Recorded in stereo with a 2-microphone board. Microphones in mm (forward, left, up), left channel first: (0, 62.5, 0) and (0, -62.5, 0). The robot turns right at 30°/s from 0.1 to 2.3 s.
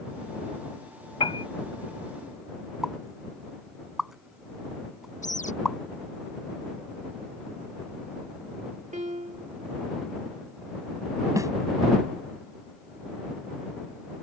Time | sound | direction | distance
1.2 | a piano | 55° left (ahead or behind) | ?
2.8 | a pop | centre (ahead or behind) | ?
5.2 | a bird | 85° left | ?
8.9 | a piano | 70° right (ahead or behind) | ?
11.4 | a snare drum | 25° right (ahead or behind) | ?